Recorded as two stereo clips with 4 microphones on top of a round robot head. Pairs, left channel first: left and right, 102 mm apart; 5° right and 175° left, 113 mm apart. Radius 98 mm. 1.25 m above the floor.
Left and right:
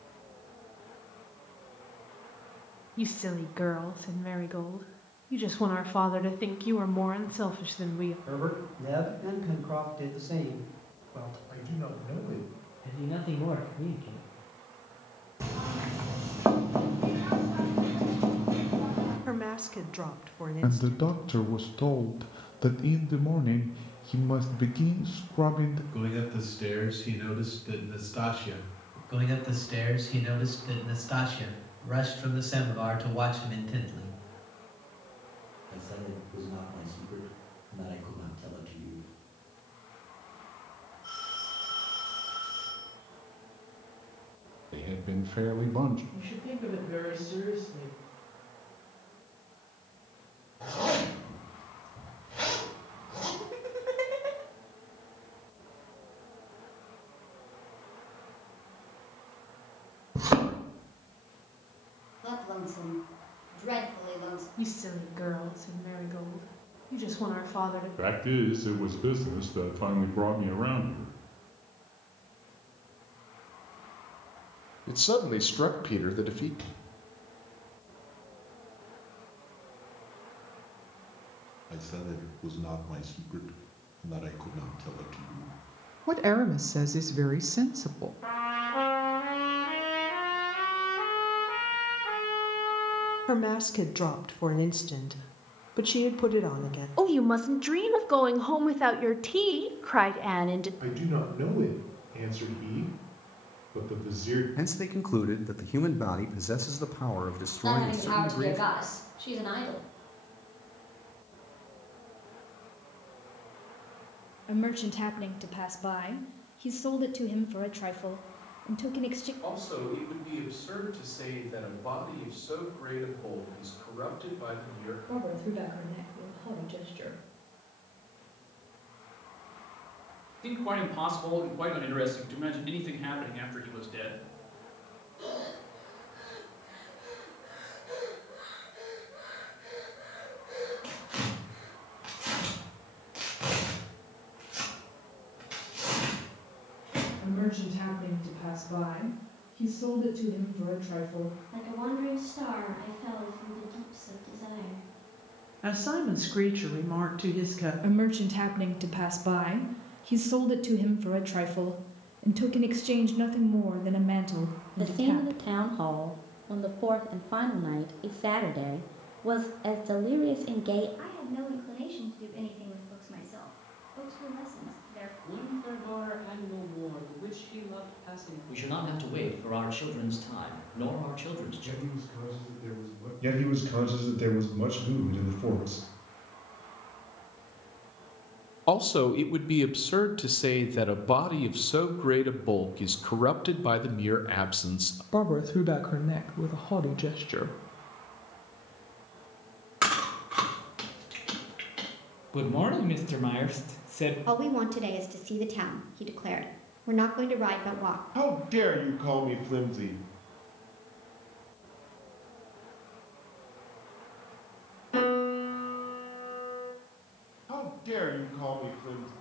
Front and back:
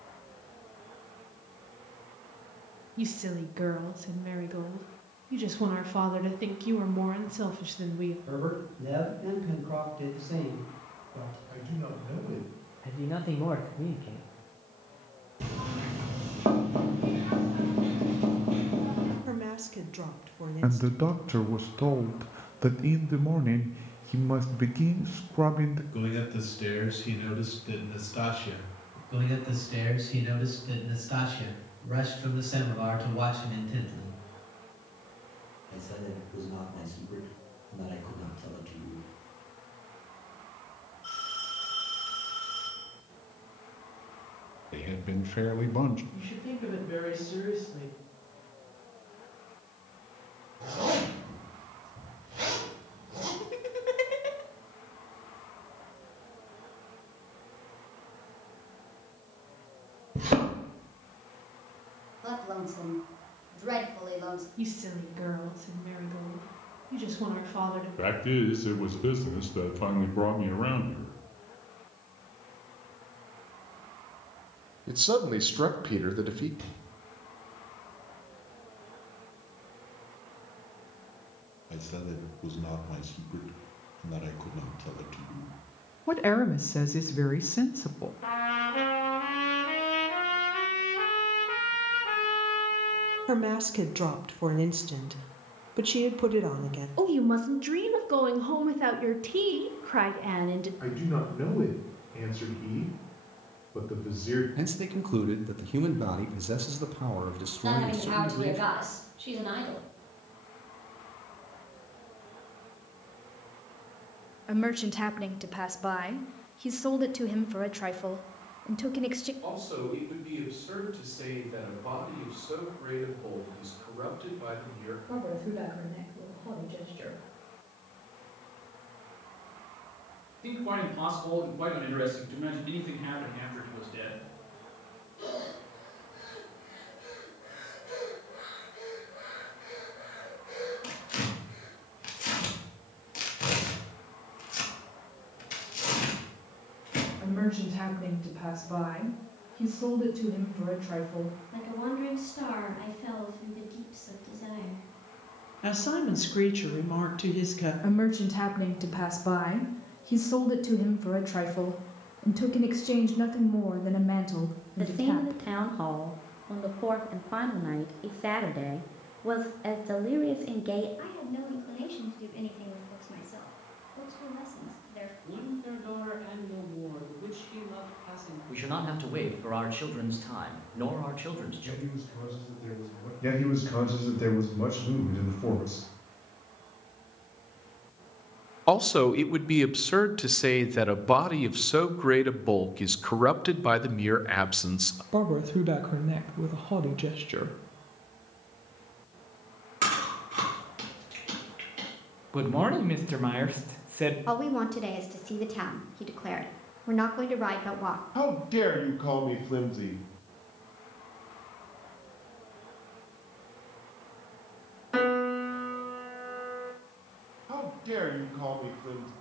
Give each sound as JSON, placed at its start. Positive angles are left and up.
{"t": 3.0, "sound": "a woman speaking", "azimuth_deg": 165, "distance_m": 0.6}
{"t": 8.3, "sound": "a man speaking", "azimuth_deg": -150, "distance_m": 3.0}
{"t": 11.5, "sound": "a man speaking", "azimuth_deg": 145, "distance_m": 5.5}
{"t": 12.8, "sound": "a man speaking", "azimuth_deg": 60, "distance_m": 0.9}
{"t": 15.4, "sound": "knocking", "azimuth_deg": -155, "distance_m": 1.6}
{"t": 19.3, "sound": "a woman speaking", "azimuth_deg": -170, "distance_m": 0.9}
{"t": 20.6, "sound": "a man speaking", "azimuth_deg": 110, "distance_m": 0.6}
{"t": 25.9, "sound": "a man speaking", "azimuth_deg": 5, "distance_m": 2.5}
{"t": 29.1, "sound": "a man speaking", "azimuth_deg": -175, "distance_m": 4.5}
{"t": 35.7, "sound": "a man speaking", "azimuth_deg": -25, "distance_m": 2.5}
{"t": 41.0, "sound": "a phone ringing", "azimuth_deg": 25, "distance_m": 4.5}
{"t": 44.7, "sound": "a man speaking", "azimuth_deg": -35, "distance_m": 0.6}
{"t": 46.1, "sound": "a woman speaking", "azimuth_deg": -15, "distance_m": 3.5}
{"t": 50.6, "sound": "a zipper", "azimuth_deg": 165, "distance_m": 4.0}
{"t": 53.4, "sound": "laughter", "azimuth_deg": -25, "distance_m": 1.1}
{"t": 60.1, "sound": "a thud", "azimuth_deg": -140, "distance_m": 0.8}
{"t": 62.2, "sound": "a woman speaking", "azimuth_deg": 115, "distance_m": 2.5}
{"t": 64.6, "sound": "a woman speaking", "azimuth_deg": 150, "distance_m": 1.6}
{"t": 68.0, "sound": "a man speaking", "azimuth_deg": -45, "distance_m": 1.0}
{"t": 74.9, "sound": "a man speaking", "azimuth_deg": 125, "distance_m": 0.9}
{"t": 76.6, "sound": "a thud", "azimuth_deg": -170, "distance_m": 3.5}
{"t": 81.7, "sound": "a man speaking", "azimuth_deg": 0, "distance_m": 1.2}
{"t": 86.1, "sound": "a woman speaking", "azimuth_deg": -65, "distance_m": 0.5}
{"t": 88.2, "sound": "a trumpet", "azimuth_deg": 15, "distance_m": 1.1}
{"t": 93.3, "sound": "a woman speaking", "azimuth_deg": 135, "distance_m": 0.8}
{"t": 97.0, "sound": "a woman speaking", "azimuth_deg": -175, "distance_m": 0.7}
{"t": 100.8, "sound": "a man speaking", "azimuth_deg": -85, "distance_m": 1.2}
{"t": 104.6, "sound": "a man speaking", "azimuth_deg": 150, "distance_m": 0.7}
{"t": 107.6, "sound": "a woman speaking", "azimuth_deg": 140, "distance_m": 1.9}
{"t": 114.5, "sound": "a woman speaking", "azimuth_deg": 85, "distance_m": 0.8}
{"t": 119.4, "sound": "a man speaking", "azimuth_deg": 145, "distance_m": 5.0}
{"t": 125.1, "sound": "a woman speaking", "azimuth_deg": -130, "distance_m": 1.8}
{"t": 130.4, "sound": "a man speaking", "azimuth_deg": 175, "distance_m": 3.5}
{"t": 135.2, "sound": "breathing", "azimuth_deg": -5, "distance_m": 4.5}
{"t": 140.8, "sound": "tearing paper", "azimuth_deg": -5, "distance_m": 1.2}
{"t": 147.2, "sound": "a woman speaking", "azimuth_deg": 85, "distance_m": 2.0}
{"t": 151.5, "sound": "a woman speaking", "azimuth_deg": -30, "distance_m": 2.5}
{"t": 155.6, "sound": "a woman speaking", "azimuth_deg": -15, "distance_m": 1.2}
{"t": 157.8, "sound": "a woman speaking", "azimuth_deg": -75, "distance_m": 0.9}
{"t": 164.8, "sound": "a woman speaking", "azimuth_deg": -110, "distance_m": 0.7}
{"t": 171.0, "sound": "a woman speaking", "azimuth_deg": -5, "distance_m": 2.0}
{"t": 175.2, "sound": "a woman speaking", "azimuth_deg": 140, "distance_m": 3.5}
{"t": 178.5, "sound": "a man speaking", "azimuth_deg": 100, "distance_m": 1.7}
{"t": 181.6, "sound": "a man speaking", "azimuth_deg": -15, "distance_m": 2.5}
{"t": 183.2, "sound": "a man speaking", "azimuth_deg": -75, "distance_m": 1.4}
{"t": 188.7, "sound": "a man speaking", "azimuth_deg": 80, "distance_m": 0.6}
{"t": 195.1, "sound": "a woman speaking", "azimuth_deg": 140, "distance_m": 0.7}
{"t": 199.8, "sound": "chewing", "azimuth_deg": -170, "distance_m": 3.5}
{"t": 202.3, "sound": "a man speaking", "azimuth_deg": 95, "distance_m": 1.2}
{"t": 204.3, "sound": "a woman speaking", "azimuth_deg": -95, "distance_m": 1.0}
{"t": 208.2, "sound": "a man speaking", "azimuth_deg": -60, "distance_m": 0.9}
{"t": 214.9, "sound": "a piano", "azimuth_deg": 85, "distance_m": 2.5}
{"t": 217.5, "sound": "a man speaking", "azimuth_deg": 125, "distance_m": 1.2}